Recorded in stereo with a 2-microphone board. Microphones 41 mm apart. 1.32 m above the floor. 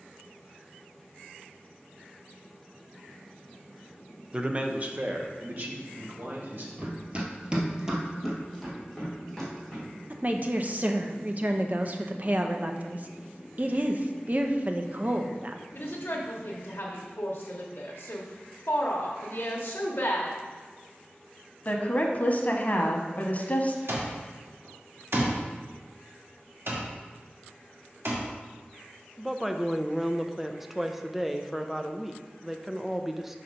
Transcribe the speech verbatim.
Their demand was fair, and the chief inclined his ear. "But, my dear sir," returned the ghost with a pale reluctance, "it is fearfully cold out." "It is a dreadful thing to have you forced to live there, so far off, and the air so bad." "The correct list I have are the stuffs..." But by going around the plants twice a day for about a week, they can all be dis-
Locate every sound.
4.3 s a man speaking: 20° right (ahead or behind), 0.5 m; by 6.7 s 50° right (ahead or behind), 1.8 m
6.8 s running footsteps: 40° right (ahead or behind), 1.7 m; by 9.9 s 10° left (ahead or behind), 4 m
10.1 s a woman speaking: 40° right (ahead or behind), 0.6 m
15.8 s a woman speaking: 55° left (ahead or behind), 0.9 m
21.6 s a woman speaking: 40° left (ahead or behind), 0.9 m
23.9 s an alarm clock: 75° right (ahead or behind), 1.6 m
29.2 s a woman speaking: 5° right (ahead or behind), 0.5 m